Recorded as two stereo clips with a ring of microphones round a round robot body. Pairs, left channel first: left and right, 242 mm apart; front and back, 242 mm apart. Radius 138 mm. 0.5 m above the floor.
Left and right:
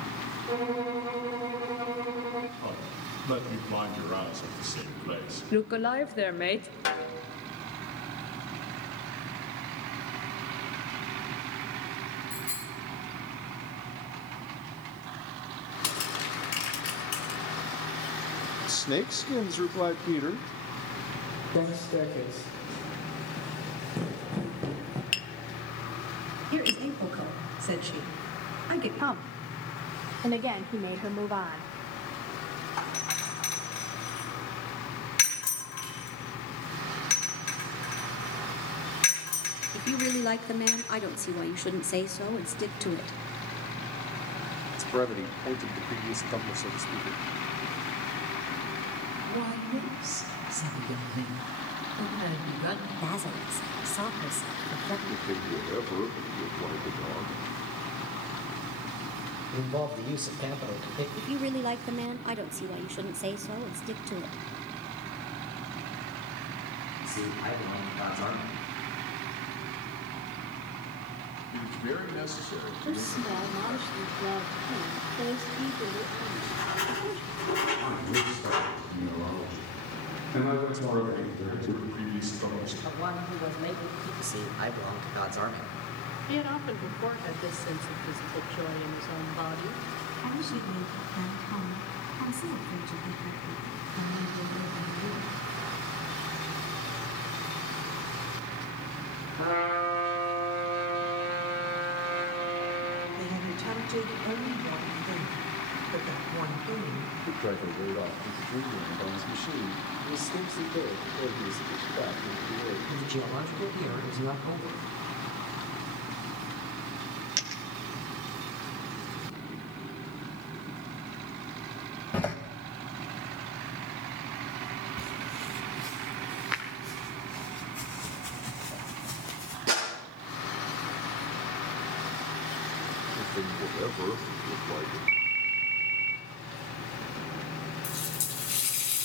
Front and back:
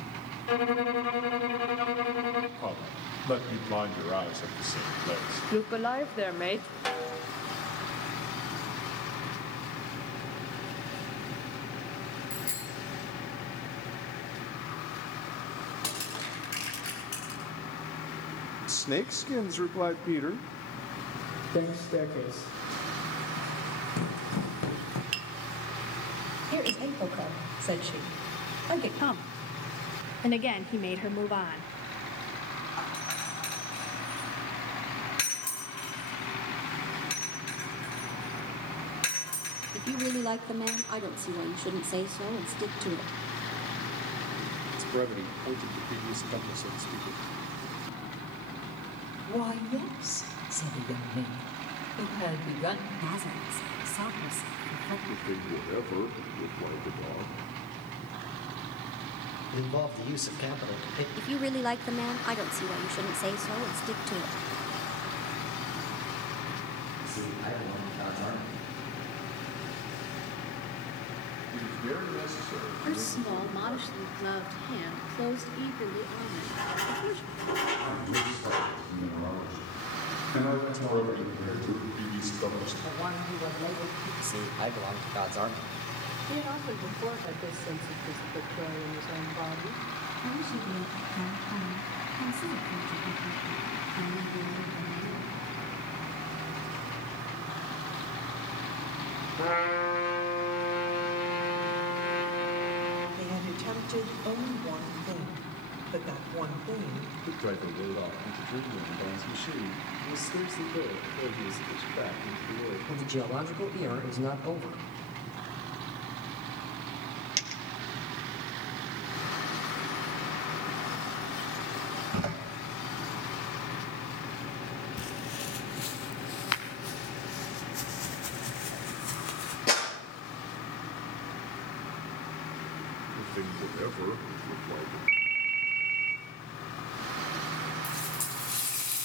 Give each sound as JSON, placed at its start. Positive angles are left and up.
{"t": 0.5, "sound": "a violin", "azimuth_deg": -15, "distance_m": 0.8}
{"t": 2.6, "sound": "a man speaking", "azimuth_deg": -70, "distance_m": 3.5}
{"t": 5.5, "sound": "a woman speaking", "azimuth_deg": 80, "distance_m": 0.9}
{"t": 6.8, "sound": "a snare drum", "azimuth_deg": 90, "distance_m": 1.5}
{"t": 12.3, "sound": "a bicycle bell", "azimuth_deg": 10, "distance_m": 7.5}
{"t": 15.8, "sound": "crushing", "azimuth_deg": 70, "distance_m": 8.0}
{"t": 18.7, "sound": "a man speaking", "azimuth_deg": 55, "distance_m": 0.6}
{"t": 21.6, "sound": "footsteps", "azimuth_deg": 60, "distance_m": 1.2}
{"t": 25.1, "sound": "tapping", "azimuth_deg": 145, "distance_m": 0.6}
{"t": 26.5, "sound": "a woman speaking", "azimuth_deg": -115, "distance_m": 3.0}
{"t": 29.0, "sound": "a woman speaking", "azimuth_deg": -25, "distance_m": 0.9}
{"t": 32.8, "sound": "a doorbell", "azimuth_deg": 70, "distance_m": 6.5}
{"t": 39.7, "sound": "a woman speaking", "azimuth_deg": 115, "distance_m": 1.1}
{"t": 44.8, "sound": "a man speaking", "azimuth_deg": 160, "distance_m": 1.5}
{"t": 49.3, "sound": "a woman speaking", "azimuth_deg": -65, "distance_m": 3.0}
{"t": 52.9, "sound": "a woman speaking", "azimuth_deg": 170, "distance_m": 2.0}
{"t": 55.1, "sound": "a man speaking", "azimuth_deg": 15, "distance_m": 1.5}
{"t": 59.5, "sound": "a man speaking", "azimuth_deg": -20, "distance_m": 2.5}
{"t": 61.2, "sound": "a woman speaking", "azimuth_deg": -85, "distance_m": 0.7}
{"t": 67.0, "sound": "a man speaking", "azimuth_deg": 55, "distance_m": 4.5}
{"t": 71.5, "sound": "a man speaking", "azimuth_deg": 95, "distance_m": 3.0}
{"t": 72.8, "sound": "a woman speaking", "azimuth_deg": -30, "distance_m": 1.4}
{"t": 76.2, "sound": "writing", "azimuth_deg": 45, "distance_m": 10.0}
{"t": 77.8, "sound": "a man speaking", "azimuth_deg": 30, "distance_m": 7.5}
{"t": 80.7, "sound": "a man speaking", "azimuth_deg": -55, "distance_m": 7.0}
{"t": 82.8, "sound": "a man speaking", "azimuth_deg": 70, "distance_m": 4.0}
{"t": 84.2, "sound": "a man speaking", "azimuth_deg": -115, "distance_m": 2.5}
{"t": 86.3, "sound": "a woman speaking", "azimuth_deg": 110, "distance_m": 2.0}
{"t": 90.2, "sound": "a woman speaking", "azimuth_deg": 80, "distance_m": 6.0}
{"t": 94.0, "sound": "a woman speaking", "azimuth_deg": 15, "distance_m": 6.0}
{"t": 99.4, "sound": "a trumpet", "azimuth_deg": -55, "distance_m": 3.5}
{"t": 103.2, "sound": "a woman speaking", "azimuth_deg": -125, "distance_m": 3.0}
{"t": 107.3, "sound": "a man speaking", "azimuth_deg": 40, "distance_m": 2.5}
{"t": 112.9, "sound": "a man speaking", "azimuth_deg": -75, "distance_m": 2.5}
{"t": 117.4, "sound": "a dropped coin", "azimuth_deg": -115, "distance_m": 2.0}
{"t": 122.1, "sound": "a door slam", "azimuth_deg": 175, "distance_m": 2.0}
{"t": 125.0, "sound": "footsteps", "azimuth_deg": -35, "distance_m": 0.9}
{"t": 129.7, "sound": "a clap", "azimuth_deg": -50, "distance_m": 7.5}
{"t": 133.2, "sound": "a man speaking", "azimuth_deg": -155, "distance_m": 1.8}
{"t": 135.1, "sound": "a ringtone", "azimuth_deg": -130, "distance_m": 0.9}
{"t": 137.8, "sound": "a running tap", "azimuth_deg": 60, "distance_m": 4.0}